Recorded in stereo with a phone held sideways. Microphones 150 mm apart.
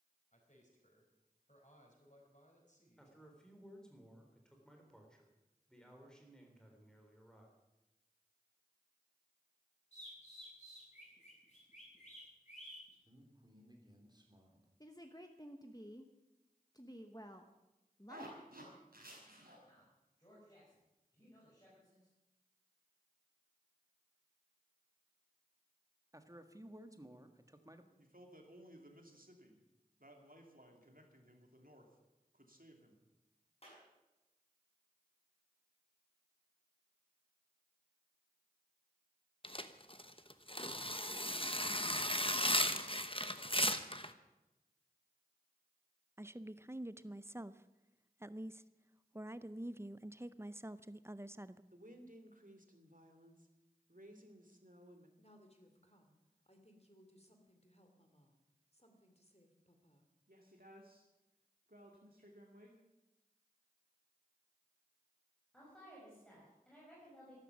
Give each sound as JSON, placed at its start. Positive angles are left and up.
{"t": 0.3, "sound": "a man speaking", "side_deg": 55, "distance_m": 4.5}
{"t": 3.0, "sound": "a man speaking", "side_deg": 5, "distance_m": 3.5}
{"t": 9.9, "sound": "a bird", "side_deg": 50, "distance_m": 9.5}
{"t": 13.1, "sound": "a man speaking", "side_deg": -30, "distance_m": 3.5}
{"t": 14.8, "sound": "a woman speaking", "side_deg": 25, "distance_m": 1.1}
{"t": 18.1, "sound": "a zipper", "side_deg": -85, "distance_m": 5.5}
{"t": 19.6, "sound": "a man speaking", "side_deg": 25, "distance_m": 6.0}
{"t": 26.1, "sound": "a man speaking", "side_deg": -20, "distance_m": 1.5}
{"t": 28.0, "sound": "a man speaking", "side_deg": -70, "distance_m": 3.0}
{"t": 33.6, "sound": "a clap", "side_deg": 40, "distance_m": 6.5}
{"t": 39.4, "sound": "tearing paper", "side_deg": 35, "distance_m": 0.9}
{"t": 46.2, "sound": "a woman speaking", "side_deg": -15, "distance_m": 0.5}
{"t": 51.7, "sound": "a woman speaking", "side_deg": -65, "distance_m": 2.5}
{"t": 55.2, "sound": "a woman speaking", "side_deg": 45, "distance_m": 2.5}
{"t": 60.3, "sound": "a woman speaking", "side_deg": -80, "distance_m": 2.5}
{"t": 65.5, "sound": "a woman speaking", "side_deg": 5, "distance_m": 6.0}